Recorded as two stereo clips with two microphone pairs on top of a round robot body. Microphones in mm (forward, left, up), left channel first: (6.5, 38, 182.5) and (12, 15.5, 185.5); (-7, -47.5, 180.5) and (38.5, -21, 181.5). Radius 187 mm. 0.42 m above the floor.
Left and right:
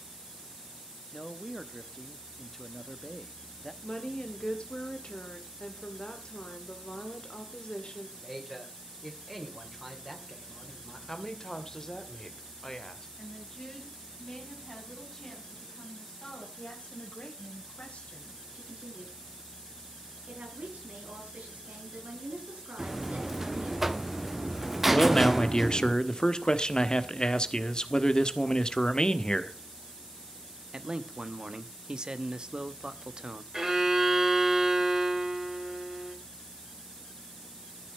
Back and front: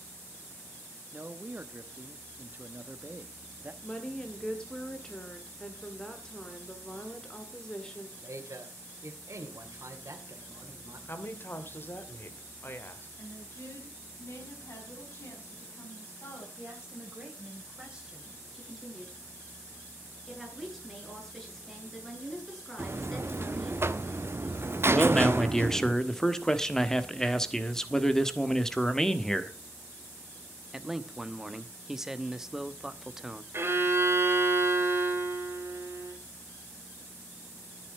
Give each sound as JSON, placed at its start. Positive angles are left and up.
{"t": 1.1, "sound": "a man speaking", "azimuth_deg": 40, "distance_m": 1.2}
{"t": 3.8, "sound": "a woman speaking", "azimuth_deg": 135, "distance_m": 2.0}
{"t": 8.2, "sound": "a man speaking", "azimuth_deg": 15, "distance_m": 3.0}
{"t": 11.1, "sound": "a woman speaking", "azimuth_deg": 165, "distance_m": 1.9}
{"t": 13.2, "sound": "a woman speaking", "azimuth_deg": 175, "distance_m": 5.0}
{"t": 16.6, "sound": "a woman speaking", "azimuth_deg": 105, "distance_m": 4.0}
{"t": 18.5, "sound": "a woman speaking", "azimuth_deg": -65, "distance_m": 7.0}
{"t": 22.8, "sound": "a buzzer", "azimuth_deg": 5, "distance_m": 1.3}
{"t": 24.9, "sound": "a man speaking", "azimuth_deg": 135, "distance_m": 1.6}
{"t": 30.7, "sound": "a man speaking", "azimuth_deg": -45, "distance_m": 1.5}
{"t": 33.5, "sound": "a violin", "azimuth_deg": -10, "distance_m": 3.5}